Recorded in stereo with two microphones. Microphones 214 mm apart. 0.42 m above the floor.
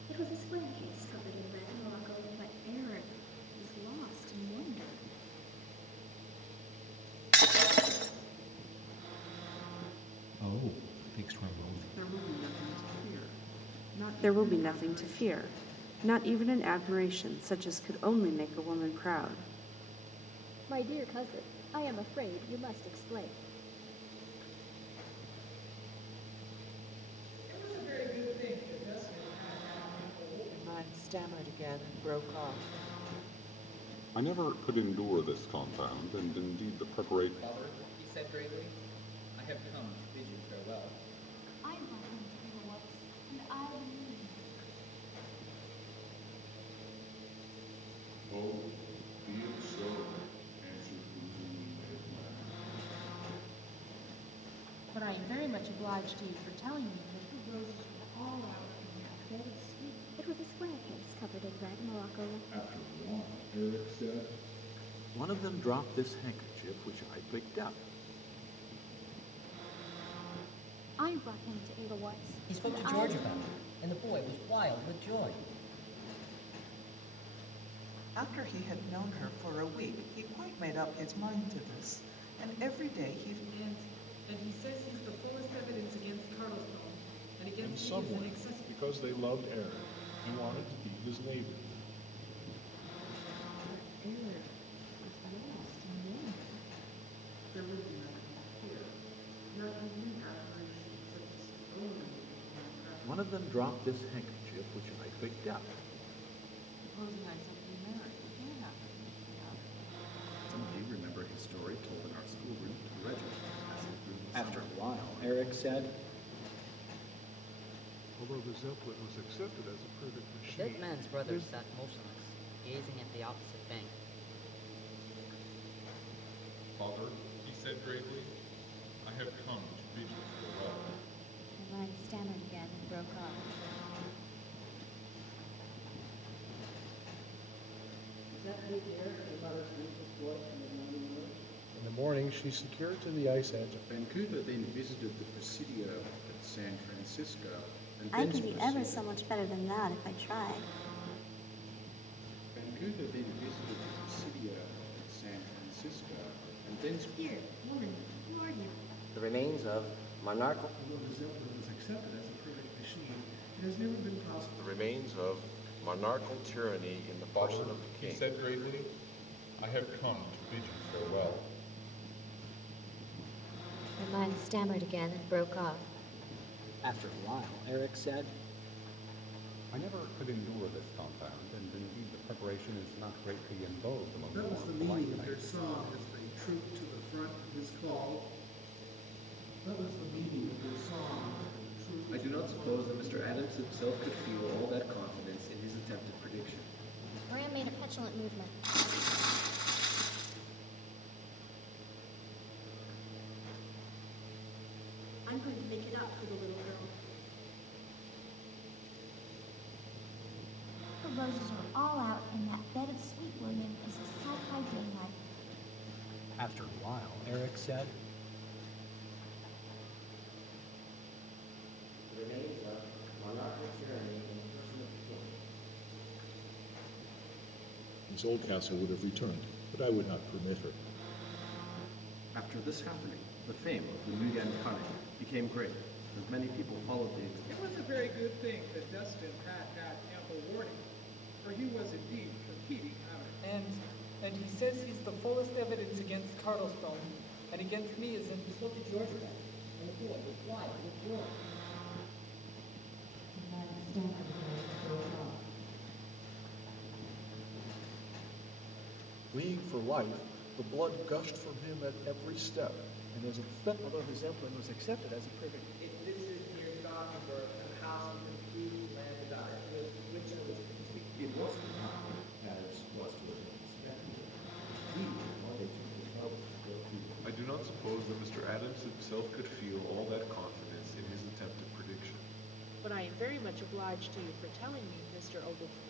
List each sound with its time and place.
0.1 s a woman speaking: 75° right (ahead or behind), 6 m
2.4 s a woman speaking: 50° right (ahead or behind), 3.5 m
7.3 s breaking glass: 55° right (ahead or behind), 1.3 m
10.4 s a man speaking: 60° right (ahead or behind), 2.5 m
12.0 s a woman speaking: 20° right (ahead or behind), 4 m
14.2 s a woman speaking: 5° right (ahead or behind), 0.7 m
20.7 s a woman speaking: 15° right (ahead or behind), 0.8 m
27.5 s a woman speaking: 80° right, 9 m
30.5 s a woman speaking: 15° right (ahead or behind), 1.2 m
34.1 s a man speaking: 25° left (ahead or behind), 0.8 m
37.4 s a man speaking: 45° right (ahead or behind), 5 m
41.6 s a woman speaking: 5° right (ahead or behind), 4 m
48.3 s a man speaking: 65° right (ahead or behind), 10 m
54.9 s a woman speaking: 20° right (ahead or behind), 3 m
57.3 s a woman speaking: 30° right (ahead or behind), 7 m
60.2 s a woman speaking: 5° right (ahead or behind), 0.9 m
62.5 s a man speaking: 5° right (ahead or behind), 5 m
65.2 s a man speaking: 15° left (ahead or behind), 0.8 m
71.0 s a woman speaking: 20° right (ahead or behind), 0.7 m
72.5 s a man speaking: 55° left (ahead or behind), 1.7 m
78.2 s a woman speaking: 60° right (ahead or behind), 2.5 m
83.5 s a man speaking: 75° right (ahead or behind), 5 m
87.6 s a man speaking: 30° right (ahead or behind), 2 m
93.7 s a woman speaking: 65° right (ahead or behind), 5.5 m
97.5 s a woman speaking: 75° right (ahead or behind), 5 m
103.0 s a man speaking: 10° right (ahead or behind), 1.1 m
106.8 s a woman speaking: 15° right (ahead or behind), 3.5 m
110.5 s a man speaking: 60° right (ahead or behind), 2.5 m
114.3 s a man speaking: 10° right (ahead or behind), 2 m
118.2 s a man speaking: 5° right (ahead or behind), 1.2 m
120.5 s a man speaking: 5° right (ahead or behind), 1.0 m
126.8 s a man speaking: 65° right (ahead or behind), 3 m
131.6 s a woman speaking: centre (ahead or behind), 2 m
138.3 s a man speaking: 35° right (ahead or behind), 7.5 m
141.8 s a man speaking: 30° right (ahead or behind), 1.2 m
143.9 s a man speaking: 50° right (ahead or behind), 5 m
148.1 s a woman speaking: 10° left (ahead or behind), 1.2 m
152.6 s a man speaking: 55° right (ahead or behind), 7 m
157.2 s a woman speaking: 65° right (ahead or behind), 4.5 m
159.2 s a man speaking: 15° left (ahead or behind), 1.1 m
160.8 s a man speaking: 70° right (ahead or behind), 5.5 m
164.6 s a man speaking: centre (ahead or behind), 1.2 m
167.3 s a man speaking: 40° left (ahead or behind), 1.7 m
174.0 s a woman speaking: centre (ahead or behind), 1.4 m
176.8 s a man speaking: 25° right (ahead or behind), 0.8 m
179.7 s a man speaking: 40° right (ahead or behind), 1.4 m
184.3 s a man speaking: 65° right (ahead or behind), 5 m
189.6 s a man speaking: 15° right (ahead or behind), 8 m
192.1 s a man speaking: 60° right (ahead or behind), 5 m
197.3 s a woman speaking: 25° right (ahead or behind), 1.9 m
198.6 s crumpling: 25° right (ahead or behind), 4.5 m
205.3 s a woman speaking: 75° right (ahead or behind), 3.5 m
211.0 s a woman speaking: 20° right (ahead or behind), 2.5 m
216.4 s a man speaking: 5° left (ahead or behind), 0.8 m
222.1 s a man speaking: 80° right, 7 m
228.1 s a man speaking: 25° left (ahead or behind), 1.5 m
232.3 s a man speaking: 55° right (ahead or behind), 3.5 m
237.5 s a woman speaking: 60° right (ahead or behind), 4.5 m
243.4 s a man speaking: 20° left (ahead or behind), 1.9 m
248.5 s a man speaking: 45° right (ahead or behind), 7 m
253.3 s a woman speaking: 15° right (ahead or behind), 8 m
259.3 s a man speaking: 25° right (ahead or behind), 1.5 m
263.8 s a man speaking: 40° right (ahead or behind), 1.5 m
265.8 s a woman speaking: 80° right, 9.5 m
271.2 s a man speaking: 65° right (ahead or behind), 8.5 m
277.2 s a man speaking: 60° right (ahead or behind), 3 m
282.8 s a woman speaking: 30° right (ahead or behind), 1.2 m